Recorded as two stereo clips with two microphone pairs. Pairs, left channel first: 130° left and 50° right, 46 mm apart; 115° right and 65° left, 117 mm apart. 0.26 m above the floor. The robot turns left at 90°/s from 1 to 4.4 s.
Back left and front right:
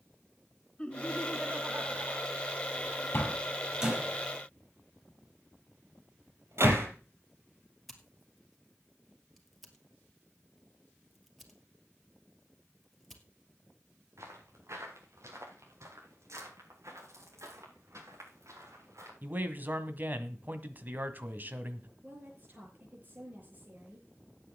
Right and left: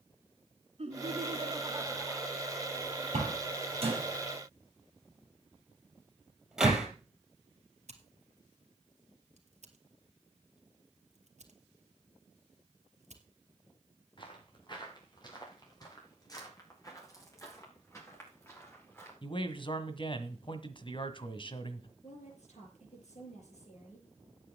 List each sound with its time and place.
0.8 s laughter: 70° left, 1.6 m; by 2.3 s 50° right, 1.6 m
3.1 s a door slam: 90° left, 4 m; by 6.9 s 25° right, 4 m
7.9 s scissors: 45° left, 2 m
14.2 s footsteps: 70° right, 4.5 m; by 19.1 s 45° right, 6.5 m
19.2 s a man speaking: 85° right, 1.6 m
22.0 s a woman speaking: 100° right, 7.5 m